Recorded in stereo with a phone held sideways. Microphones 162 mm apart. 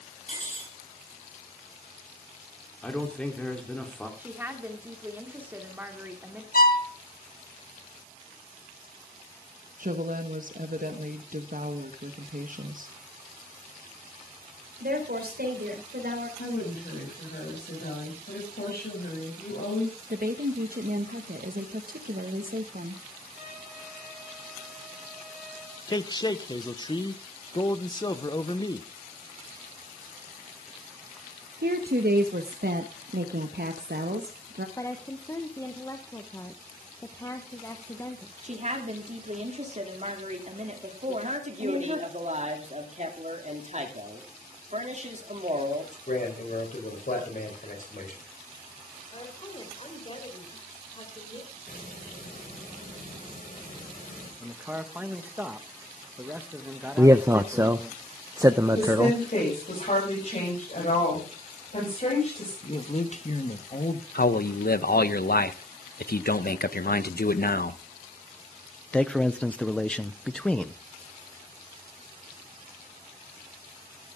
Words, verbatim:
I don't think there has been a fuck. She had been deeply interested in Margarita Mitchell. Chauvelin was evidently devoured with impatience. Therefore, stay here, for thou art... I wouldn't hurry for her, said I. There's poor Chauvelin. You always... The bathing beach at Nantucket is a particularly safe one. Take shake, hazel tree, gold and silver over me. Here two days were spent making pack saddles. But I confirmed the intellectual part. The past is accidental. She had been deeply interested in Marguerite a minute before. The contiguity of the lives of Kepler and Tycho furnishes a moral... Grand interrupted with a flat demand for an exclamation. Our opponents undoubtedly have to get... When the car finally stopped, the rest of them got out. We had thought so, said the mud turtle. His face was hardly changed at all. And strange to see. You've lived here in the old... How will you live all your life if you don't make up your mind to do it now? Take, for instance, the relation between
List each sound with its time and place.
0.3 s cutlery clinking: 45° left (ahead or behind), 5 m
2.8 s a man speaking: 5° left (ahead or behind), 3.5 m
4.2 s a woman speaking: 15° right (ahead or behind), 2.5 m
6.5 s a violin: 70° left (ahead or behind), 1.6 m
9.8 s a woman speaking: 60° right (ahead or behind), 1.2 m
14.8 s a woman speaking: 80° right, 4 m
16.4 s a woman speaking: 85° left, 7.5 m
20.1 s a woman speaking: 65° right (ahead or behind), 1.6 m
23.4 s a trumpet: 75° left (ahead or behind), 10 m
25.9 s a man speaking: 25° left (ahead or behind), 0.8 m
31.6 s a woman speaking: 85° right, 1.0 m
34.8 s a woman speaking: 20° left (ahead or behind), 1.1 m
38.4 s a woman speaking: 45° right (ahead or behind), 3 m
41.1 s a man speaking: 45° right (ahead or behind), 2.5 m
46.1 s a man speaking: 55° left (ahead or behind), 4 m
49.1 s a woman speaking: 35° left (ahead or behind), 4 m
51.7 s a hiss: 65° left (ahead or behind), 5.5 m
54.4 s a man speaking: 10° right (ahead or behind), 1.3 m
57.0 s a man speaking: 20° right (ahead or behind), 0.5 m
58.8 s a woman speaking: 50° left (ahead or behind), 7 m
62.6 s a man speaking: 45° left (ahead or behind), 1.2 m
64.2 s a man speaking: 75° left (ahead or behind), 0.8 m
68.9 s a man speaking: 10° left (ahead or behind), 0.6 m